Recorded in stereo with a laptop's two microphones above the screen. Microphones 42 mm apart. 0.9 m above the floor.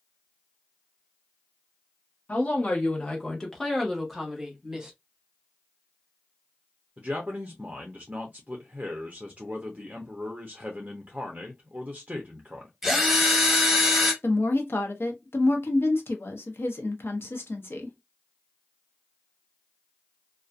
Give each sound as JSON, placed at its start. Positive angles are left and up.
{"t": 2.3, "sound": "a woman speaking", "side_deg": 40, "distance_m": 1.0}
{"t": 7.0, "sound": "a man speaking", "side_deg": -35, "distance_m": 0.6}
{"t": 12.8, "sound": "a drill", "side_deg": -5, "distance_m": 0.9}
{"t": 14.2, "sound": "a woman speaking", "side_deg": 70, "distance_m": 0.7}